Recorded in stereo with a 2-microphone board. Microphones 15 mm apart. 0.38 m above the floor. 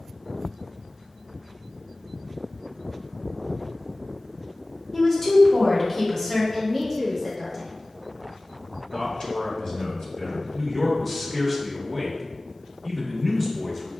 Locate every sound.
4.9 s a woman speaking: 15° left (ahead or behind), 1.1 m
6.5 s a woman speaking: centre (ahead or behind), 1.1 m
8.9 s a man speaking: 45° left (ahead or behind), 1.2 m
10.5 s a man speaking: 5° left (ahead or behind), 0.8 m